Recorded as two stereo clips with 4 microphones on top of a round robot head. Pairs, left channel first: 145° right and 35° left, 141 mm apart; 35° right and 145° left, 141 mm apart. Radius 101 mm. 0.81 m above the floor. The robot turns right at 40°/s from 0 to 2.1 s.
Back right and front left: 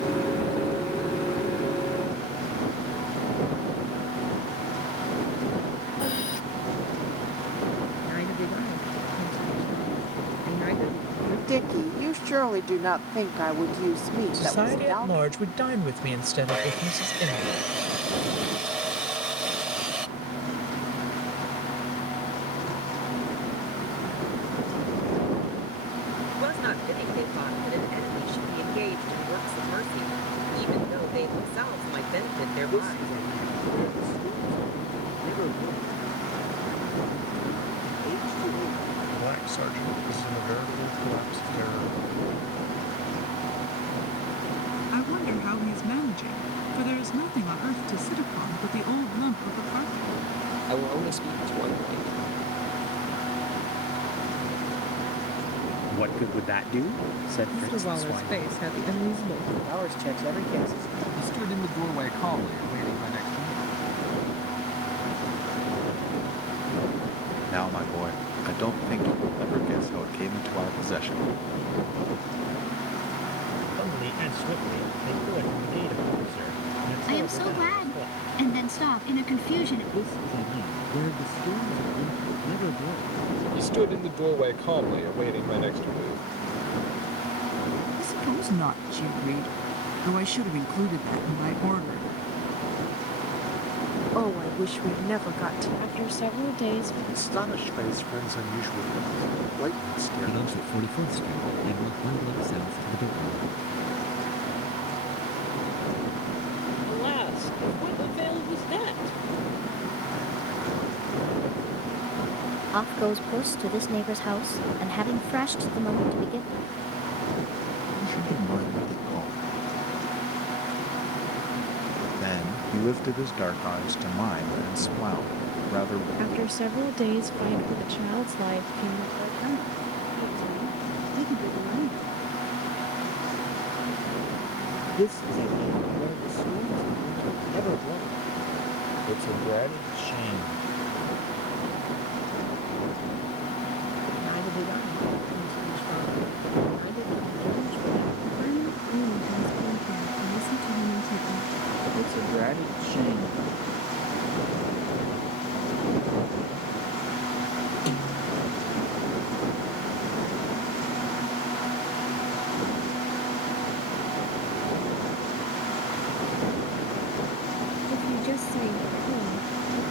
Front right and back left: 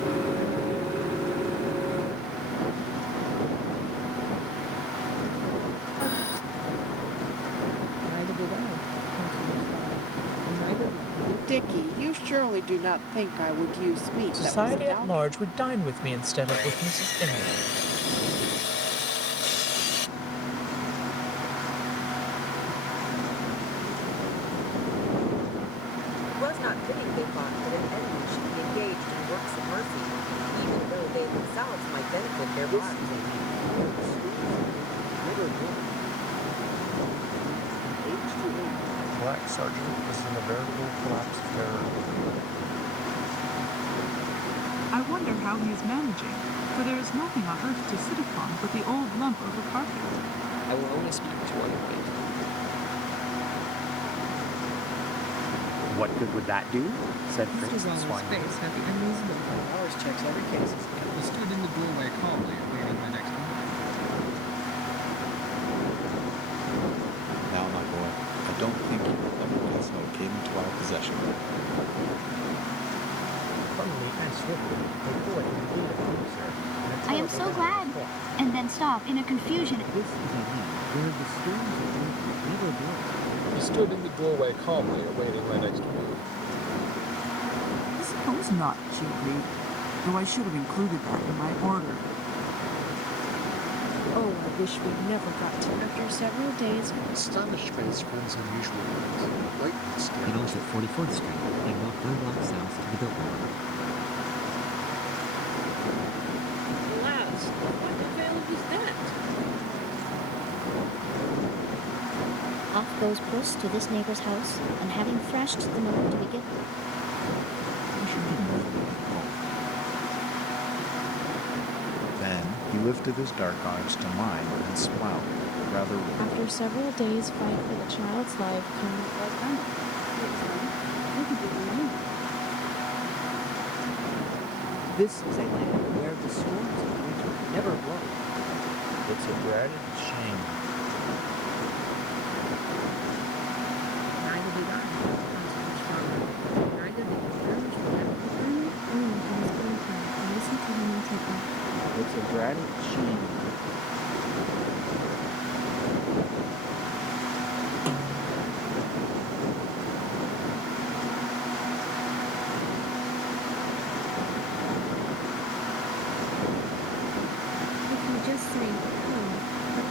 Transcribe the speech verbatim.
Dickie, you surely do not think I would use meat. Society at large would dine with me instead of with Missus Bingley. It was not fitting, they thought, that an enemy should be engaged in works of mercy, even though they themselves might benefit thereby. This is a year where the schools never win. Age to age. Black Sergeant is in a veritable collapsed terror. I wonder how he is managing, for there is nothing on earth to sit upon but the old lump of a carpet. I will only speak to one point. What good would that do? Said Mister Ronald's face had the enemy's look. Ours checks every case. He stood in the doorway calmly, waiting my next move. Now, my boy, I don't think you will ever guess how it came into our possession. Suddenly and swiftly, they threw it in the gate of officer. I am so glad. And then stop in a confusion. This is a year where the storms of winter never blow. He stood in the doorway calmly, awaiting my next move. I suppose not, she agreed, though I should have included that in my order. Oh, I wish we'd never got to. After several days, astonished face runs unusual things. Lightning still. He lives at forty-fourth Street and might go back south to the building. Alas, what avail was that? Off goes Puss to this neighbor's house, and having thrashed the moment to begin. I shouldn't mind what they call it. Then he lifted his dark eyes to mine and smiled, rather. After several days' fight for the child's life came the full. This is a land where the storms of winter never blow. It's a dreaded shame. Neither did I. Neither did the Germans were left. The final only had his own care and listened to him intently. It's a dreaded shame. If you just say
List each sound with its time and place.
6.0 s breathing: 110° right
8.0 s a woman speaking: 155° right
11.5 s a woman speaking: 105° left
14.3 s a woman speaking: 55° left
16.5 s sawing: 50° right
26.3 s a woman speaking: 35° left
32.7 s a man speaking: 170° right
39.1 s a man speaking: 145° right
44.9 s a woman speaking: 135° right
50.7 s a man speaking: 10° right
55.9 s a man speaking: 135° right
57.5 s a woman speaking: 135° left
59.7 s a man speaking: 35° right
61.2 s a man speaking: 140° left
67.5 s a man speaking: 140° left
73.8 s a man speaking: 75° left
77.1 s a woman speaking: 135° right
79.9 s a man speaking: 175° left
83.5 s a man speaking: 80° left
88.0 s a woman speaking: 70° left
94.2 s a woman speaking: 55° right
95.8 s a woman speaking: 170° left
97.1 s a man speaking: 140° left
100.3 s a man speaking: 130° right
106.9 s a woman speaking: 170° left
112.7 s a woman speaking: 110° left
118.0 s a man speaking: 165° left
122.2 s a man speaking: 90° right
126.2 s a woman speaking: 20° left
129.2 s a woman speaking: 35° left
135.0 s a man speaking: 130° right
139.1 s a man speaking: 175° left
144.2 s a woman speaking: 160° left
148.2 s a woman speaking: 170° right
152.0 s a man speaking: 45° left
157.9 s a snare drum: 140° right
167.9 s a woman speaking: 170° left